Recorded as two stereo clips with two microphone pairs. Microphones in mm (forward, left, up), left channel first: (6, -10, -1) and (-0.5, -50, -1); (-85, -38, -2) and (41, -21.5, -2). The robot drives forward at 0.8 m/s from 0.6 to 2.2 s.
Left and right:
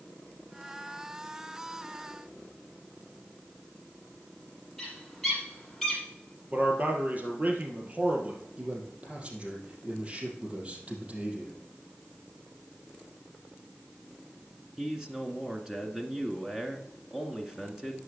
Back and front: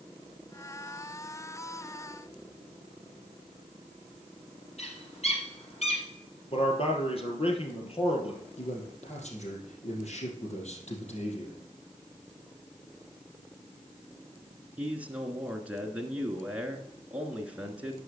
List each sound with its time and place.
4.8 s a bird: 165° left, 4 m
6.5 s a man speaking: 145° right, 2.5 m
8.6 s a man speaking: 155° right, 3.5 m
14.8 s a man speaking: 55° right, 1.5 m